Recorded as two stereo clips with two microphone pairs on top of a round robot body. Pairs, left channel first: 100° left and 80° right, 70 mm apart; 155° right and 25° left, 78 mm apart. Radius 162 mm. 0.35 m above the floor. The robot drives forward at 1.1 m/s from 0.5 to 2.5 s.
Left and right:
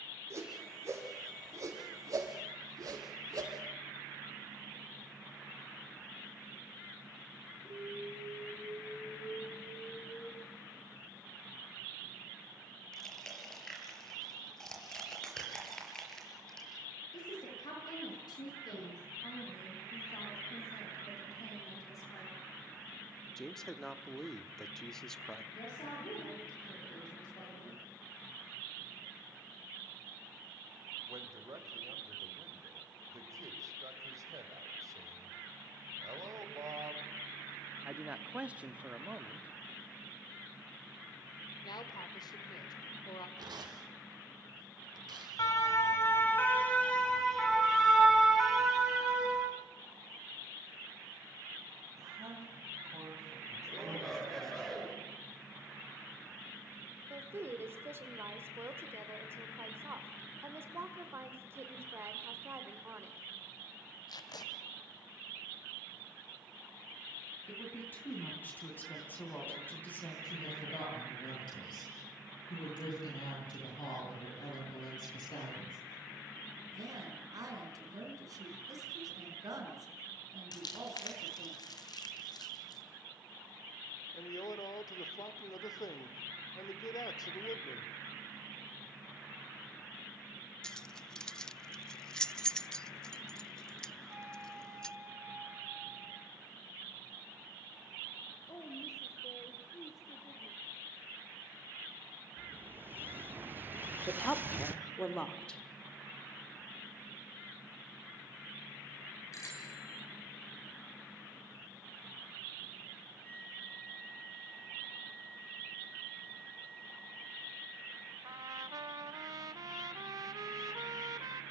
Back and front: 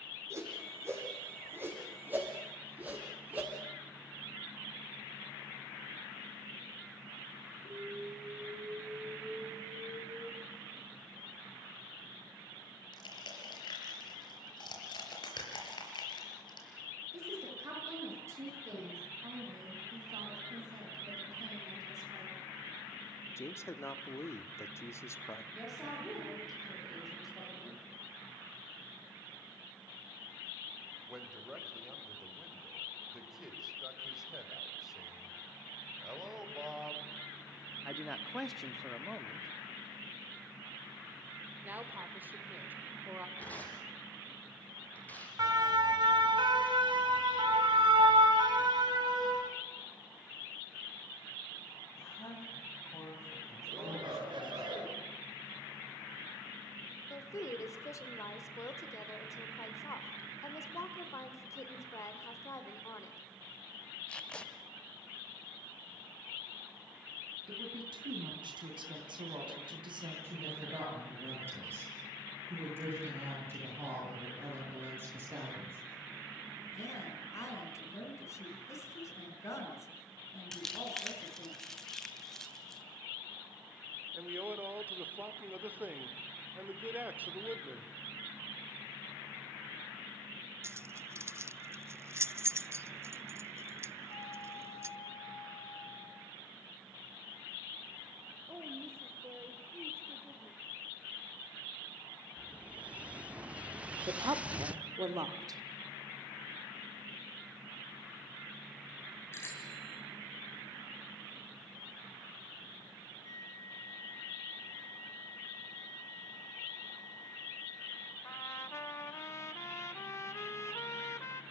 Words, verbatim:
This is a coupling of two Phillies, only, who followed consent with the playing of his harp. James had not believed that Jesus Christ. Yes, I will, declared the agent boldly. When directly under the window, the kid stuck his head out, saying, "Hello, Bob." I do not question for a moment. Now, Papa, submit, or I... The hardcore fans always do. Their food is fish and rice boiled together until quite soft, and Miss Walker finds the kitten's bread half thriving on it. It would be too much to expect Sir Walter to descend to have forgotten her relatives, who were drifting out into the hall under Ellen Olenska's guidance. And I am to learn to shoot pistols and guns, and do all sorts of things. And we owe it all to the flopping of the thing, and the good axe of the woodman. Oh, Missus Barry, please forgive me. The pubs were locked.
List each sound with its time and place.
0.3 s a whoosh: 30° right, 6 m; by 3.4 s 45° right, 4.5 m
7.7 s an alarm: 175° left, 9 m
12.9 s crushing: straight behind, 4.5 m
17.1 s a woman speaking: 80° left, 7.5 m
19.2 s a woman speaking: 60° left, 5 m
23.4 s a man speaking: 165° right, 1.3 m
25.5 s a woman speaking: 115° left, 10 m
31.1 s a man speaking: 60° right, 3 m
37.9 s a man speaking: 75° right, 1.2 m
41.6 s a woman speaking: 90° left, 1.8 m
43.4 s tearing paper: 85° right, 4.5 m
45.4 s a siren: 65° left, 2.5 m; by 49.5 s 5° right, 5 m
52.0 s a woman speaking: 115° right, 4 m
53.7 s a shout: 15° left, 5.5 m
57.1 s a woman speaking: 120° right, 2.5 m
64.1 s tape being pulled: 125° left, 0.8 m
67.5 s a woman speaking: 35° left, 4 m
70.2 s a woman speaking: 85° left, 9.5 m
76.7 s a woman speaking: 110° right, 5 m
80.5 s crumpling: 120° left, 3 m
84.1 s a man speaking: 90° left, 1.4 m
90.6 s keys jangling: 5° left, 0.5 m
94.1 s a flute: 140° right, 3 m
98.5 s a woman speaking: 75° left, 1.9 m
102.4 s an explosion: 50° right, 0.8 m
104.1 s a woman speaking: 15° left, 1.9 m
109.3 s a bicycle bell: 145° left, 4.5 m
113.2 s a flute: 165° left, 2.5 m
118.2 s a trumpet: 105° right, 0.8 m